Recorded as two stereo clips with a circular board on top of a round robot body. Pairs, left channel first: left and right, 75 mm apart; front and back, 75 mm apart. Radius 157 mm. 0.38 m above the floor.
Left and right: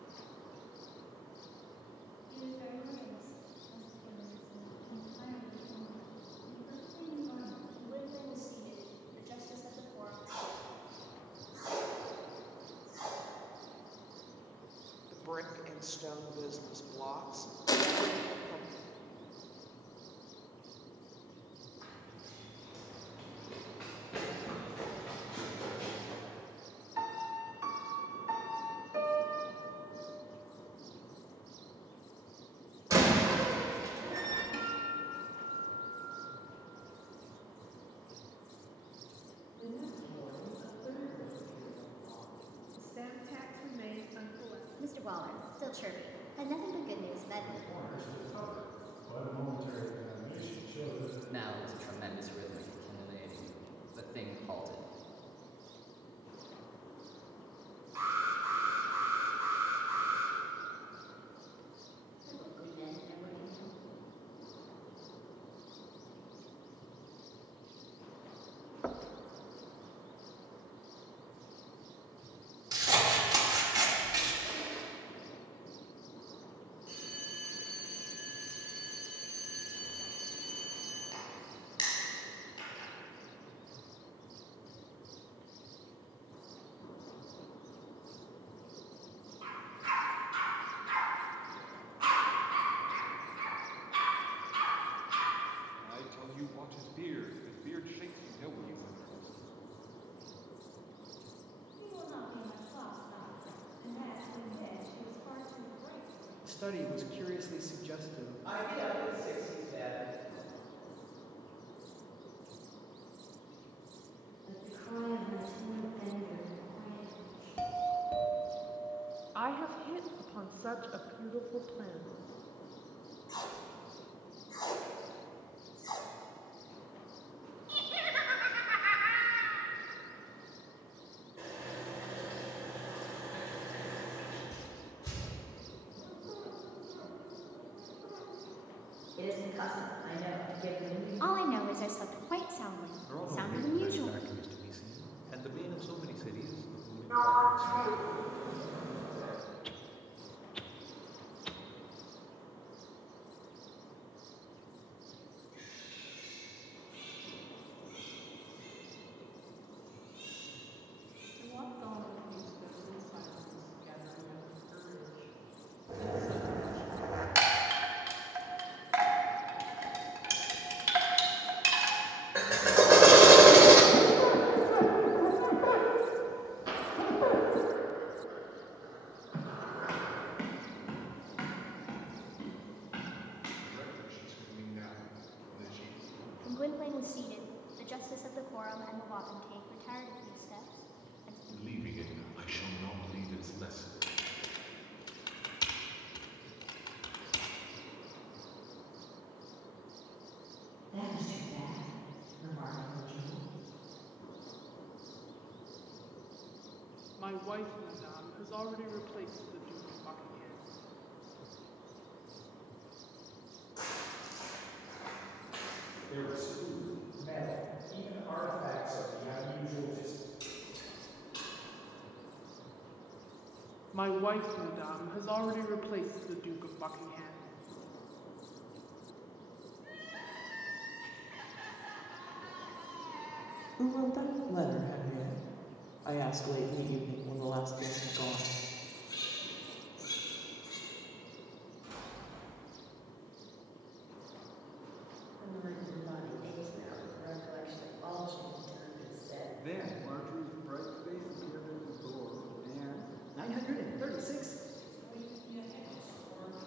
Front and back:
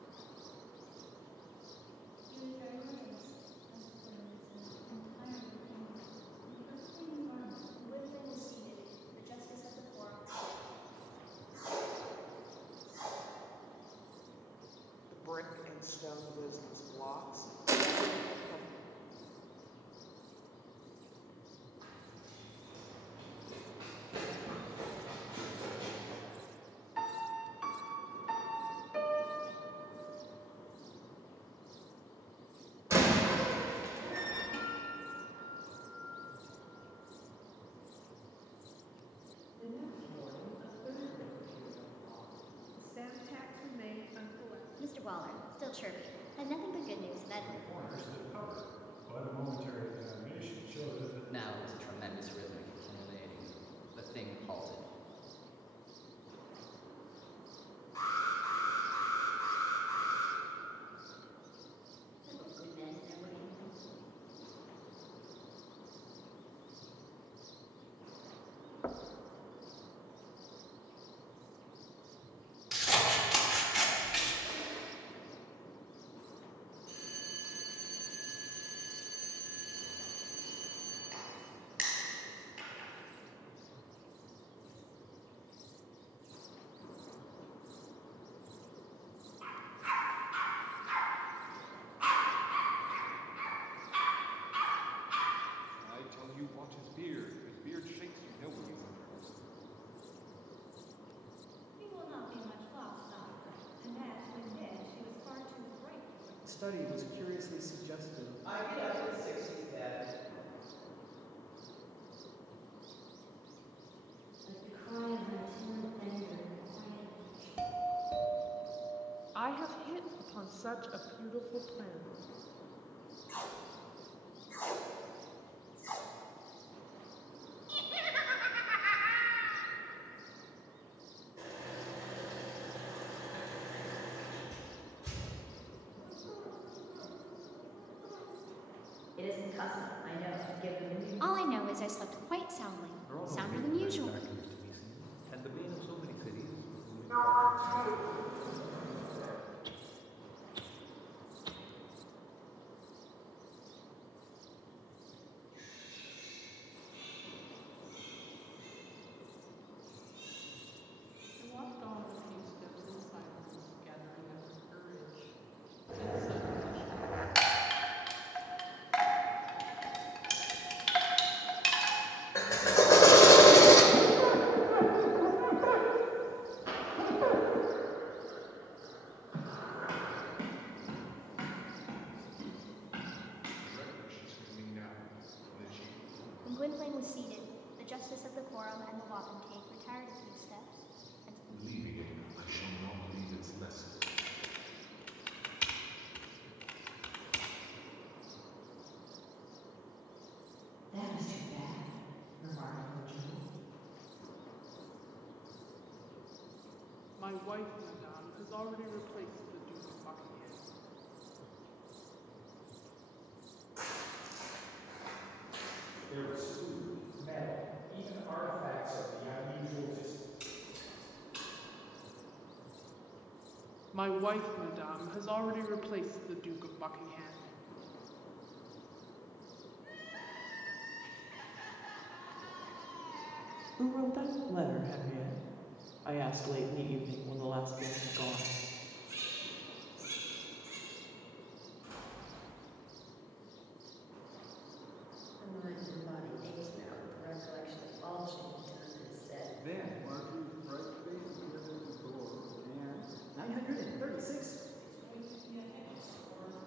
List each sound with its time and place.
2.3 s a woman speaking: 145° left, 3 m
7.8 s a woman speaking: 55° right, 2 m
10.3 s tape being pulled: 125° right, 3.5 m
15.1 s a woman speaking: 5° left, 0.9 m
17.7 s crushing: 130° left, 0.6 m
21.8 s running footsteps: 155° right, 1.0 m; by 26.2 s 165° left, 4 m
27.0 s a piano: 105° right, 0.9 m
32.9 s a door slam: 130° right, 1.3 m
34.5 s a guitar: 75° right, 1.3 m
39.6 s a woman speaking: 120° left, 2 m
42.8 s a woman speaking: 125° right, 1.0 m
44.8 s a woman speaking: 80° right, 1.1 m
47.4 s a man speaking: 110° left, 2.5 m
51.3 s a man speaking: 70° right, 1.3 m
58.0 s an alarm: 45° right, 1.9 m
62.2 s a woman speaking: 125° left, 2.5 m
68.8 s knocking: 15° left, 0.6 m
72.7 s scissors: 95° right, 1.6 m
74.4 s crushing: 165° right, 3 m
76.9 s a bell: 155° right, 2.5 m
81.1 s a crack: 115° left, 3 m
89.4 s a dog barking: 105° right, 1.6 m
95.8 s a man speaking: 135° right, 0.9 m
101.8 s a woman speaking: 115° left, 2.0 m
106.4 s a man speaking: 165° right, 1.3 m
108.4 s a woman speaking: 135° right, 2.5 m
114.4 s a woman speaking: 135° left, 3 m
117.6 s a doorbell: 130° left, 1.5 m
119.3 s a woman speaking: 100° right, 0.8 m
123.3 s tape being pulled: 65° left, 0.9 m
127.7 s laughter: 135° right, 1.3 m
131.4 s boiling: 140° right, 3 m
134.5 s a whoosh: 135° left, 3.5 m
136.0 s a squeak: 125° right, 1.6 m
139.2 s a woman speaking: 110° right, 1.4 m
141.2 s a woman speaking: 95° left, 0.9 m
143.1 s a man speaking: 20° left, 1.1 m
147.1 s a sliding door: 135° right, 1.3 m
149.6 s a whoosh: 170° left, 0.6 m
155.5 s a bird: 160° left, 3 m
161.4 s a woman speaking: 100° right, 1.7 m
165.9 s a zipper: 115° right, 1.2 m
167.3 s a chime: 80° right, 1.4 m
172.3 s a drill: 40° right, 1.2 m
173.9 s a squeak: 125° left, 0.5 m
176.7 s a dropped coin: 125° right, 1.8 m
179.3 s footsteps: 160° right, 1.6 m; by 183.5 s 150° left, 3 m
183.6 s a man speaking: 100° right, 1.9 m
186.4 s a woman speaking: 130° left, 0.9 m
191.5 s a man speaking: 170° left, 1.4 m
194.0 s typing on a keyboard: 70° left, 0.7 m
200.9 s a woman speaking: 120° right, 3 m
207.2 s a woman speaking: 10° left, 0.8 m
213.8 s footsteps: 120° left, 1.9 m; by 216.0 s 145° right, 1.2 m
216.1 s a man speaking: 140° left, 2.5 m
220.2 s a splash: 110° left, 3 m
223.9 s a woman speaking: 110° left, 0.9 m
229.8 s crying: 55° right, 1.5 m
233.8 s a woman speaking: 120° left, 1.2 m
237.8 s a bird: 125° left, 0.7 m
241.8 s an explosion: 125° right, 1.8 m
245.4 s a woman speaking: 90° right, 2 m
249.6 s a man speaking: 175° right, 1.3 m
253.4 s a man speaking: 160° right, 1.1 m
254.8 s a man speaking: 155° left, 3 m